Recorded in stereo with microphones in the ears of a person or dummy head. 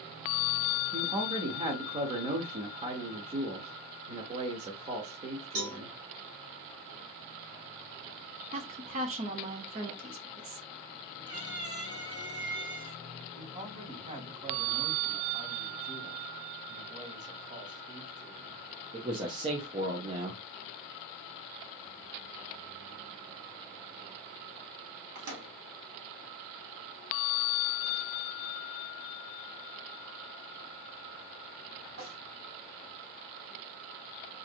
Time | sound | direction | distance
0.9 | a man speaking | 35° right (ahead or behind) | 0.8 m
5.5 | a cowbell | 80° right | 1.9 m
8.5 | a woman speaking | 40° right (ahead or behind) | 1.0 m
11.3 | a cat meowing | 40° right (ahead or behind) | 3 m
13.3 | a man speaking | 45° right (ahead or behind) | 2.5 m
18.9 | a man speaking | 30° right (ahead or behind) | 0.8 m
25.1 | a microwave | 70° right (ahead or behind) | 1.8 m
32.0 | a snare drum | 80° right | 2.5 m